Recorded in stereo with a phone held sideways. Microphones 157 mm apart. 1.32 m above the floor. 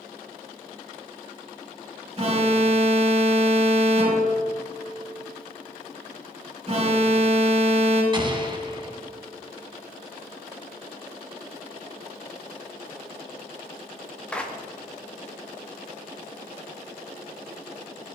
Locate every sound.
2.2 s an alarm: 40° right (ahead or behind), 3 m
8.1 s an explosion: 30° right (ahead or behind), 1.9 m
14.3 s a clap: 5° left (ahead or behind), 1.8 m